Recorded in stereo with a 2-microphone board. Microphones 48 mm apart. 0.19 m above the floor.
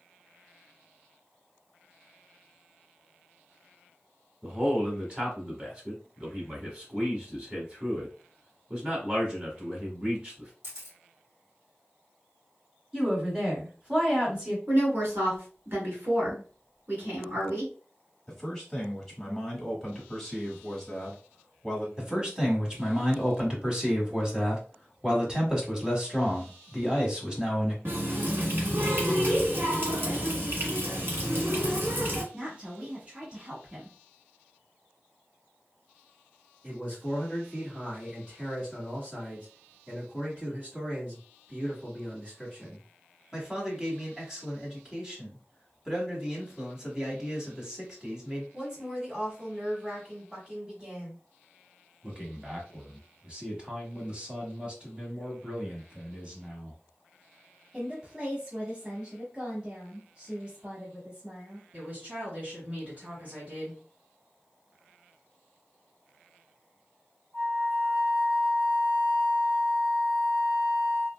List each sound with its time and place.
4.4 s a man speaking: 25° right (ahead or behind), 1.1 m
10.6 s a camera shutter: 60° right (ahead or behind), 2.0 m
12.9 s a woman speaking: 20° right (ahead or behind), 1.5 m
14.7 s a woman speaking: 50° right (ahead or behind), 1.9 m
18.3 s a man speaking: 5° left (ahead or behind), 1.2 m
22.0 s a man speaking: 15° right (ahead or behind), 1.0 m
27.9 s a running tap: 55° right (ahead or behind), 1.0 m
32.3 s a woman speaking: 25° right (ahead or behind), 1.1 m
36.6 s a man speaking: 30° right (ahead or behind), 1.3 m
43.3 s a man speaking: 15° right (ahead or behind), 1.1 m
48.5 s a woman speaking: 20° right (ahead or behind), 1.3 m
52.0 s a man speaking: 25° right (ahead or behind), 1.0 m
57.7 s a woman speaking: 25° right (ahead or behind), 1.2 m
61.7 s a woman speaking: 35° right (ahead or behind), 1.9 m
67.3 s a flute: 40° right (ahead or behind), 2 m